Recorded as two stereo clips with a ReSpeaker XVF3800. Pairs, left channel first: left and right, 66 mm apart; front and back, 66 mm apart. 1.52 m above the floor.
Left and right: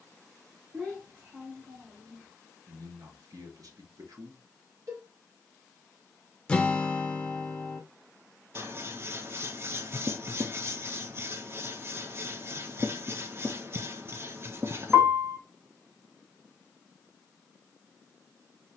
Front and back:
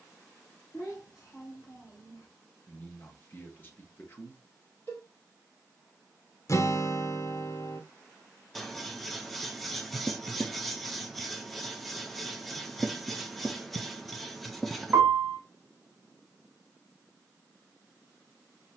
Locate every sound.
0.7 s a child speaking: 35° right, 3 m
2.7 s a man speaking: 60° right, 1.6 m
4.9 s a cowbell: 55° right, 3 m
6.5 s a guitar: 15° left, 0.6 m
8.6 s scissors: 85° right, 0.7 m
14.9 s a piano: 135° right, 1.4 m